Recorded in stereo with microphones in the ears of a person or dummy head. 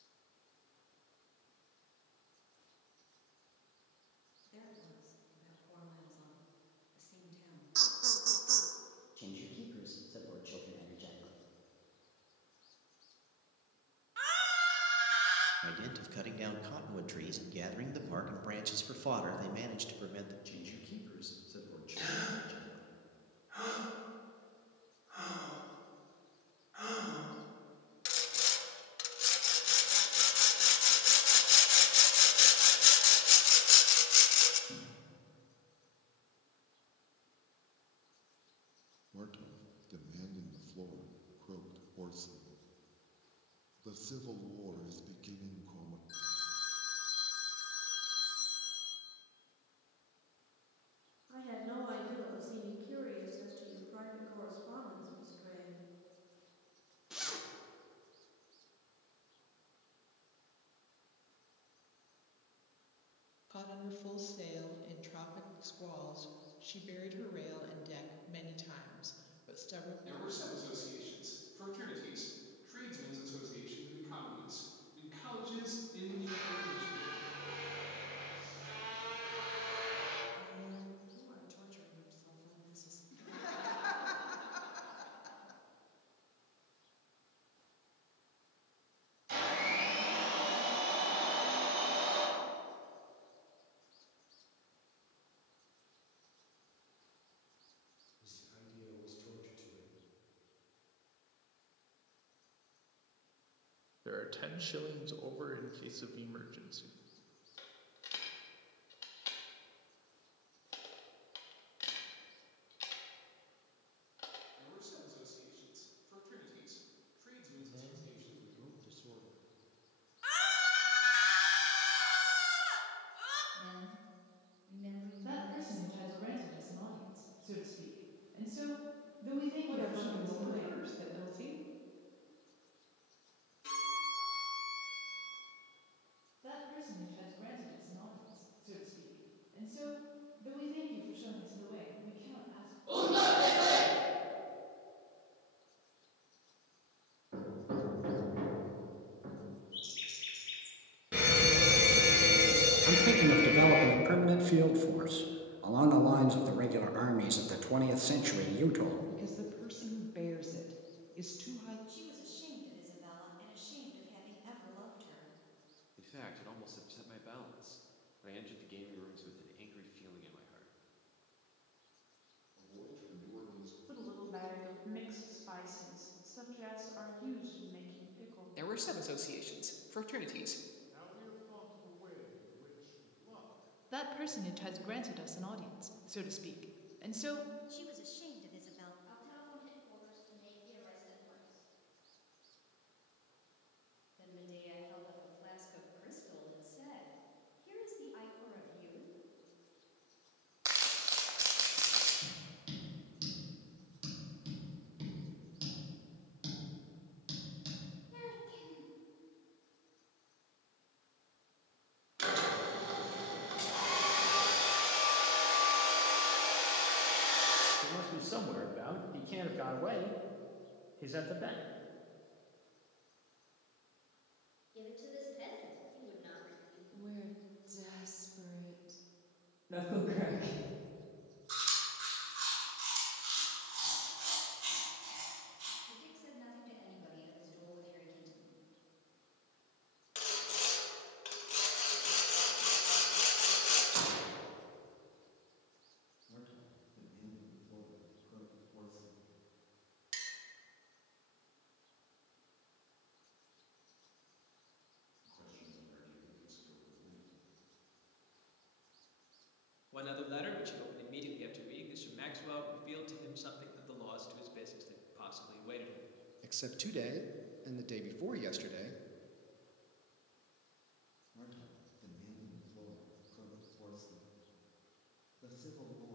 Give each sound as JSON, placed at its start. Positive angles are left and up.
{"t": 4.5, "sound": "a woman speaking", "side_deg": 55, "distance_m": 1.8}
{"t": 7.8, "sound": "laughter", "side_deg": -60, "distance_m": 0.8}
{"t": 9.2, "sound": "a man speaking", "side_deg": 15, "distance_m": 1.2}
{"t": 14.2, "sound": "a scream", "side_deg": -55, "distance_m": 0.9}
{"t": 15.6, "sound": "a man speaking", "side_deg": -45, "distance_m": 0.6}
{"t": 20.4, "sound": "a man speaking", "side_deg": 70, "distance_m": 1.3}
{"t": 21.9, "sound": "a gasp", "side_deg": -15, "distance_m": 2.0}
{"t": 28.1, "sound": "sawing", "side_deg": 70, "distance_m": 0.6}
{"t": 34.7, "sound": "a cupboard door", "side_deg": -10, "distance_m": 1.0}
{"t": 39.1, "sound": "a man speaking", "side_deg": -30, "distance_m": 0.6}
{"t": 46.1, "sound": "a phone ringing", "side_deg": 50, "distance_m": 1.1}
{"t": 51.3, "sound": "a woman speaking", "side_deg": -60, "distance_m": 1.7}
{"t": 57.1, "sound": "a zipper", "side_deg": 0, "distance_m": 0.7}
{"t": 63.5, "sound": "a woman speaking", "side_deg": 40, "distance_m": 1.0}
{"t": 70.0, "sound": "a man speaking", "side_deg": -20, "distance_m": 3.0}
{"t": 76.1, "sound": "a squeak", "side_deg": -50, "distance_m": 1.7}
{"t": 80.3, "sound": "a woman speaking", "side_deg": 85, "distance_m": 1.6}
{"t": 83.1, "sound": "laughter", "side_deg": 65, "distance_m": 0.9}
{"t": 89.3, "sound": "a blender", "side_deg": -55, "distance_m": 2.5}
{"t": 98.2, "sound": "a man speaking", "side_deg": 25, "distance_m": 3.0}
{"t": 104.0, "sound": "a man speaking", "side_deg": -25, "distance_m": 0.5}
{"t": 107.6, "sound": "a dropped coin", "side_deg": 15, "distance_m": 0.9}
{"t": 114.6, "sound": "a man speaking", "side_deg": -75, "distance_m": 2.0}
{"t": 117.6, "sound": "a man speaking", "side_deg": -25, "distance_m": 0.6}
{"t": 120.2, "sound": "a scream", "side_deg": 70, "distance_m": 1.0}
{"t": 123.5, "sound": "a woman speaking", "side_deg": -45, "distance_m": 2.5}
{"t": 125.2, "sound": "a woman speaking", "side_deg": -60, "distance_m": 1.0}
{"t": 129.7, "sound": "a woman speaking", "side_deg": -40, "distance_m": 1.1}
{"t": 133.6, "sound": "a violin", "side_deg": 65, "distance_m": 2.5}
{"t": 136.4, "sound": "a woman speaking", "side_deg": -35, "distance_m": 1.1}
{"t": 142.9, "sound": "a shout", "side_deg": -20, "distance_m": 0.7}
{"t": 147.3, "sound": "hammering", "side_deg": -45, "distance_m": 1.3}
{"t": 149.7, "sound": "a bird", "side_deg": 20, "distance_m": 0.8}
{"t": 151.1, "sound": "a fire alarm", "side_deg": -10, "distance_m": 2.5}
{"t": 152.8, "sound": "a man speaking", "side_deg": -60, "distance_m": 0.7}
{"t": 159.1, "sound": "a woman speaking", "side_deg": -5, "distance_m": 0.6}
{"t": 161.9, "sound": "a woman speaking", "side_deg": -35, "distance_m": 1.5}
{"t": 166.0, "sound": "a man speaking", "side_deg": 5, "distance_m": 0.7}
{"t": 172.6, "sound": "a man speaking", "side_deg": -70, "distance_m": 1.7}
{"t": 173.9, "sound": "a woman speaking", "side_deg": -15, "distance_m": 1.6}
{"t": 178.6, "sound": "a man speaking", "side_deg": 45, "distance_m": 0.6}
{"t": 180.9, "sound": "a man speaking", "side_deg": -25, "distance_m": 1.5}
{"t": 183.9, "sound": "a woman speaking", "side_deg": 0, "distance_m": 0.6}
{"t": 187.7, "sound": "a woman speaking", "side_deg": 40, "distance_m": 0.5}
{"t": 189.1, "sound": "a woman speaking", "side_deg": 35, "distance_m": 1.8}
{"t": 194.2, "sound": "a woman speaking", "side_deg": 60, "distance_m": 1.6}
{"t": 200.7, "sound": "crumpling", "side_deg": -20, "distance_m": 0.7}
{"t": 202.2, "sound": "tapping", "side_deg": -30, "distance_m": 2.5}
{"t": 208.1, "sound": "a child speaking", "side_deg": 45, "distance_m": 2.5}
{"t": 212.2, "sound": "a drill", "side_deg": -65, "distance_m": 1.2}
{"t": 213.6, "sound": "a hair dryer", "side_deg": 10, "distance_m": 2.5}
{"t": 217.8, "sound": "a man speaking", "side_deg": -10, "distance_m": 0.9}
{"t": 224.7, "sound": "a woman speaking", "side_deg": 35, "distance_m": 2.5}
{"t": 226.9, "sound": "a woman speaking", "side_deg": -20, "distance_m": 0.8}
{"t": 229.7, "sound": "a crack", "side_deg": -15, "distance_m": 1.4}
{"t": 231.5, "sound": "chewing", "side_deg": -75, "distance_m": 2.0}
{"t": 235.9, "sound": "a woman speaking", "side_deg": 65, "distance_m": 3.0}
{"t": 240.2, "sound": "sawing", "side_deg": 40, "distance_m": 0.8}
{"t": 243.9, "sound": "a gunshot", "side_deg": -80, "distance_m": 0.8}
{"t": 246.3, "sound": "a man speaking", "side_deg": 50, "distance_m": 1.7}
{"t": 250.1, "sound": "a clink", "side_deg": -50, "distance_m": 0.8}
{"t": 255.2, "sound": "a man speaking", "side_deg": -70, "distance_m": 2.5}
{"t": 259.9, "sound": "a man speaking", "side_deg": 70, "distance_m": 1.1}
{"t": 266.4, "sound": "a man speaking", "side_deg": -45, "distance_m": 0.5}
{"t": 271.3, "sound": "a man speaking", "side_deg": 25, "distance_m": 1.4}